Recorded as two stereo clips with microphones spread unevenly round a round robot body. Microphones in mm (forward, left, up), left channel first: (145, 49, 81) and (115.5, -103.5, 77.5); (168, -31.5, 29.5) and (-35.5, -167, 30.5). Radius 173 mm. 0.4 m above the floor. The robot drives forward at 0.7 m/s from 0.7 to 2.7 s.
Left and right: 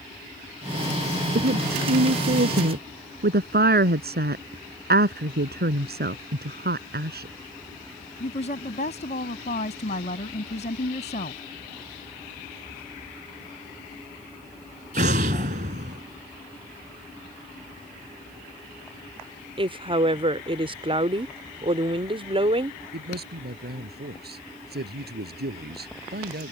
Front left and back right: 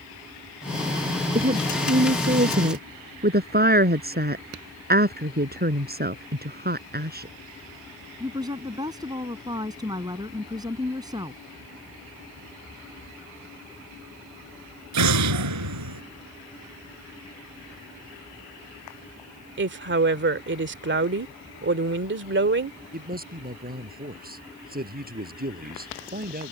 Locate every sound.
1.4 s a woman speaking: 90° right; by 7.3 s 95° right
8.2 s a woman speaking: 135° left
14.9 s an explosion: 155° right
19.6 s a woman speaking: 145° right
22.9 s a man speaking: 95° right